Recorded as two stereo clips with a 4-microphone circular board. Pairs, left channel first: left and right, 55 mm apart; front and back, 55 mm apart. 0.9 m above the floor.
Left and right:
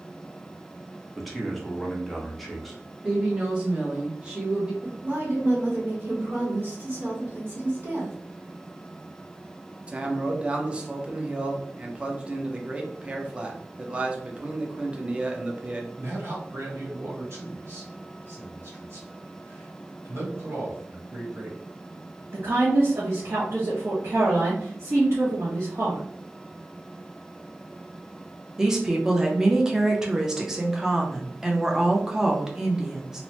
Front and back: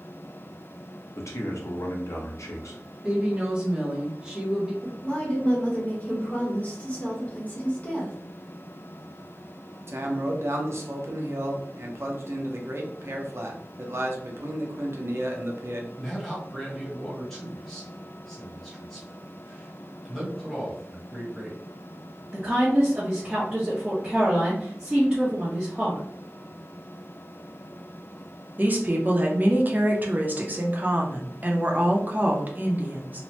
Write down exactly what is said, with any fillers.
The tears were running down her cheeks. Phoebe knows Millie. She will be... Why did my mother make him promise to sell the place at his death? Sam rode down the slope of the hill and plunged into the great pear flat that lies between the Quintanilla and the pit. And had hot brandy and water too, said Mistress. And then put off in a great rate. The kindness of his captors at Fort Caroline seemed to have won his heart. These people had many characteristics in common and were all called Indians.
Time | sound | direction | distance
1.1 | a man speaking | straight ahead | 0.8 m
3.0 | a woman speaking | 130° right | 0.8 m
4.8 | a woman speaking | 50° right | 1.0 m
9.9 | a man speaking | 155° right | 0.6 m
16.0 | a man speaking | 80° right | 1.2 m
22.3 | a woman speaking | 110° right | 0.9 m
28.6 | a woman speaking | 165° right | 0.6 m